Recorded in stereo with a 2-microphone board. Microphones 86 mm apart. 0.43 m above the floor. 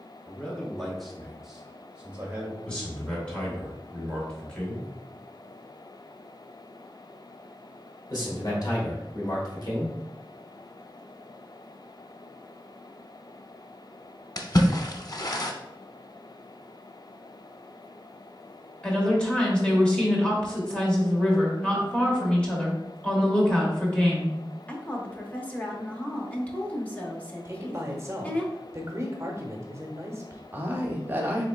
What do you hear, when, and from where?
0.3 s a man speaking: 15° left (ahead or behind), 1.0 m; by 2.5 s 20° right (ahead or behind), 1.5 m
2.6 s a man speaking: 15° left (ahead or behind), 1.7 m
8.1 s a man speaking: 50° left (ahead or behind), 1.7 m
14.4 s a splash: 45° left (ahead or behind), 0.5 m
18.8 s a woman speaking: 10° left (ahead or behind), 1.3 m
24.7 s a woman speaking: 15° left (ahead or behind), 0.7 m
27.4 s a man speaking: 35° right (ahead or behind), 0.9 m
30.5 s a woman speaking: 25° right (ahead or behind), 0.8 m